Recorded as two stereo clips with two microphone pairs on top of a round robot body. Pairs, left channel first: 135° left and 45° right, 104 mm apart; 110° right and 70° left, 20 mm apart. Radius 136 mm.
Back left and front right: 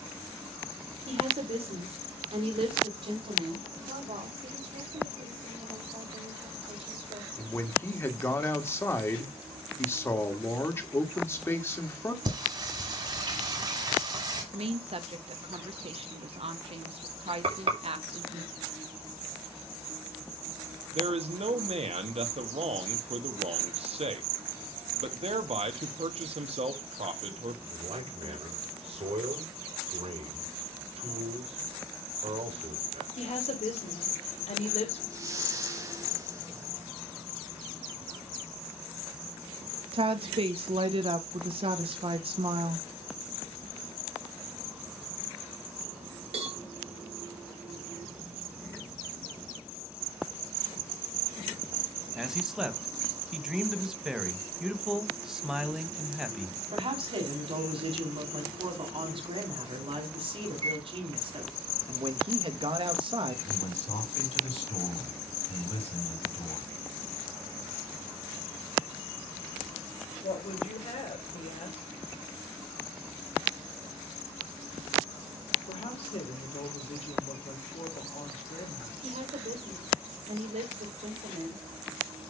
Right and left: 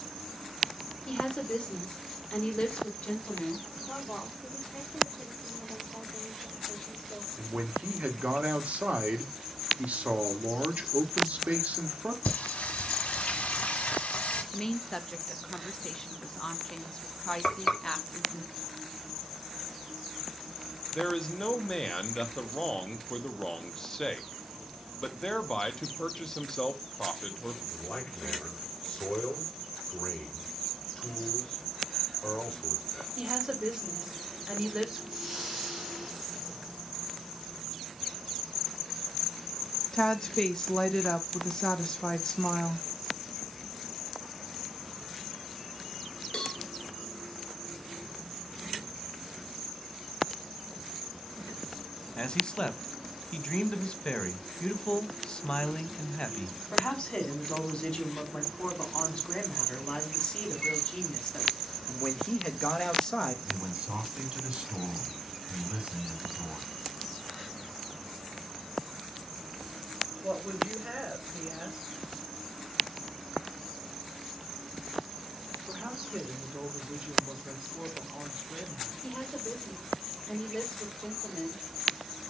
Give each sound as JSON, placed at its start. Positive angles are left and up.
{"t": 1.1, "sound": "a woman speaking", "azimuth_deg": -65, "distance_m": 3.0}
{"t": 3.8, "sound": "a woman speaking", "azimuth_deg": -65, "distance_m": 4.0}
{"t": 7.4, "sound": "a man speaking", "azimuth_deg": 65, "distance_m": 2.0}
{"t": 12.2, "sound": "singing", "azimuth_deg": -100, "distance_m": 1.5}
{"t": 14.5, "sound": "a woman speaking", "azimuth_deg": -60, "distance_m": 1.4}
{"t": 17.4, "sound": "frying", "azimuth_deg": -65, "distance_m": 3.0}
{"t": 20.9, "sound": "a man speaking", "azimuth_deg": -50, "distance_m": 1.7}
{"t": 27.7, "sound": "a man speaking", "azimuth_deg": -70, "distance_m": 4.5}
{"t": 33.2, "sound": "a woman speaking", "azimuth_deg": 125, "distance_m": 3.5}
{"t": 35.1, "sound": "a whoosh", "azimuth_deg": 15, "distance_m": 0.6}
{"t": 39.9, "sound": "a woman speaking", "azimuth_deg": -65, "distance_m": 1.2}
{"t": 46.3, "sound": "a cowbell", "azimuth_deg": -65, "distance_m": 3.0}
{"t": 52.2, "sound": "a man speaking", "azimuth_deg": -130, "distance_m": 1.5}
{"t": 56.7, "sound": "a woman speaking", "azimuth_deg": -75, "distance_m": 4.5}
{"t": 60.5, "sound": "a microwave", "azimuth_deg": -80, "distance_m": 4.5}
{"t": 61.9, "sound": "a man speaking", "azimuth_deg": -70, "distance_m": 1.9}
{"t": 63.5, "sound": "a man speaking", "azimuth_deg": 105, "distance_m": 4.0}
{"t": 70.2, "sound": "a woman speaking", "azimuth_deg": 120, "distance_m": 4.0}
{"t": 75.7, "sound": "a woman speaking", "azimuth_deg": 115, "distance_m": 3.5}
{"t": 79.0, "sound": "a woman speaking", "azimuth_deg": -45, "distance_m": 3.5}